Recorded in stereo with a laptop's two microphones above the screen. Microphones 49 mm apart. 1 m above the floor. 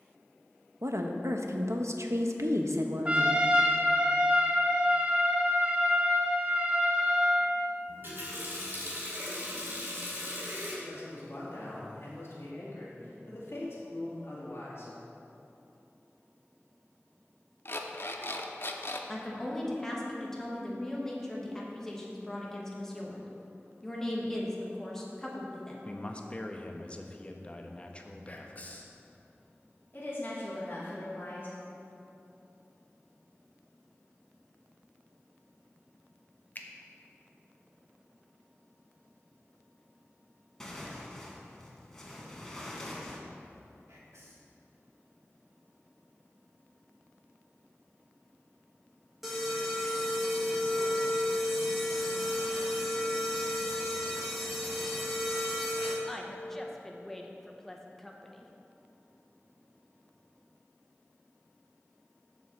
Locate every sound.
0.8 s a woman speaking: 75° right (ahead or behind), 0.8 m
3.0 s a trumpet: 25° right (ahead or behind), 0.8 m
7.9 s a running tap: 50° right (ahead or behind), 2.5 m
10.8 s a man speaking: 60° left (ahead or behind), 2 m
17.6 s an alarm clock: 50° left (ahead or behind), 0.6 m
19.1 s a woman speaking: 10° left (ahead or behind), 1.1 m
25.9 s a man speaking: 25° left (ahead or behind), 0.8 m
28.3 s whispering: 35° left (ahead or behind), 0.9 m
29.9 s a woman speaking: 45° left (ahead or behind), 1.3 m
36.5 s a finger snap: 40° left (ahead or behind), 0.8 m
40.6 s tearing paper: 10° left (ahead or behind), 1.7 m
43.9 s whispering: 80° right, 1.9 m
49.2 s an alarm: 5° right (ahead or behind), 1.8 m
56.1 s a woman speaking: 10° left (ahead or behind), 0.9 m